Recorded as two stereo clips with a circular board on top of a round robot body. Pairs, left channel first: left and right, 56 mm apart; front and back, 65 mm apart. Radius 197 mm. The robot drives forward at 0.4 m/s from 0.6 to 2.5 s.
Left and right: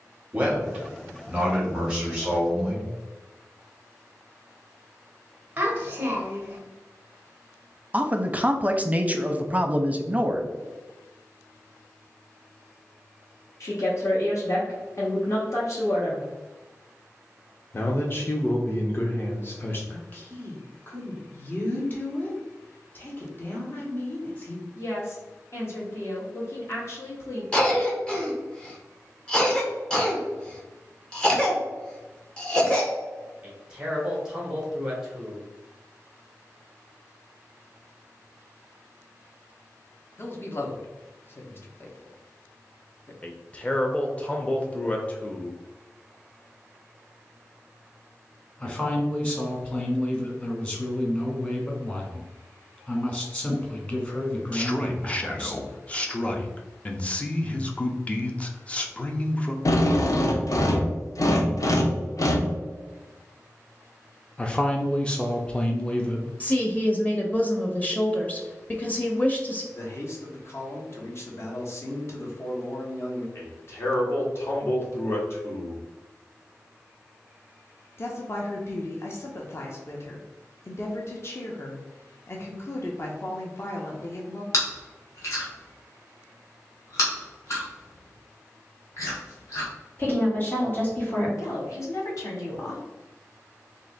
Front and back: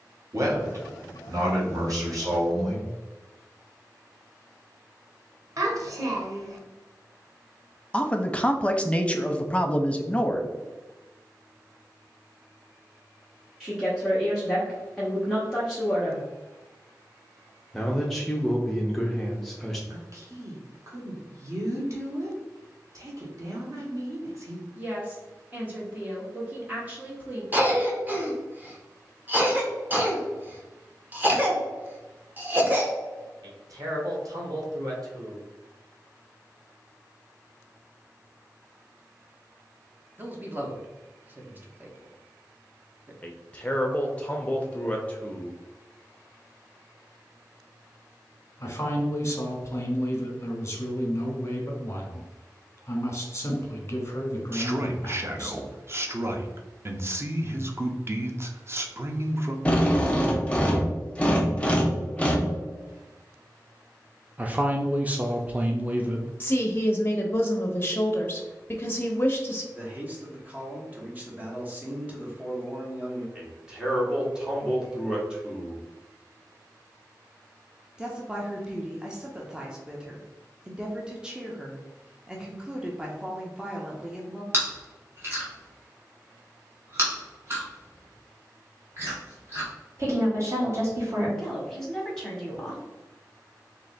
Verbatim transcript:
Well, nodded Mercer solemnly. Often the complex nature of the problem is ignored. Now then, she will be in good hands. Uh, But Keith, couldn't you do it? Take it down, I mean. It's he. A terrible tumble through a tube. I finally saw plainly that there was really no way but one. I must simply give her the grain Strike, of Shadow, strike, and see his good deeds springing from... I finally saw plainly that... See, he has made a bosom of his shoulders, because he wished to see... The haste of the column to reach the battle seemed to the forlorn young... A terrible tumble through a tube. Dazzled by her beauty, I sympathized with her, endeavored to cheer her, and concluded by falling violently in love. Picking up a shuttle just before galloping has never turned you off.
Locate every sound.
0.3 s a man speaking: 150° right, 1.6 m; by 2.9 s 160° right, 2 m
5.6 s a child speaking: 150° right, 1.2 m
7.9 s a man speaking: 55° right, 0.7 m
13.6 s a woman speaking: 90° left, 1.3 m
17.7 s a man speaking: 85° left, 0.8 m
19.9 s a woman speaking: 145° left, 1.5 m
24.8 s a woman speaking: 120° left, 1.8 m
27.5 s a cough: 150° left, 1.4 m
33.4 s a man speaking: 165° right, 1.6 m
40.2 s a man speaking: 125° left, 1.1 m
43.2 s a man speaking: 50° left, 0.7 m
48.6 s a man speaking: 35° left, 1.5 m
54.5 s a man speaking: 150° left, 0.8 m
59.6 s a drill: 70° left, 0.5 m
64.4 s a man speaking: 140° left, 0.7 m
66.4 s a woman speaking: 40° left, 0.9 m
69.7 s a man speaking: 115° left, 1.4 m
73.3 s a man speaking: 105° left, 1.6 m
78.0 s a woman speaking: 105° left, 0.9 m
84.5 s chewing: 125° left, 0.9 m
90.0 s a woman speaking: 140° left, 1.7 m
91.4 s a woman speaking: 85° left, 1.8 m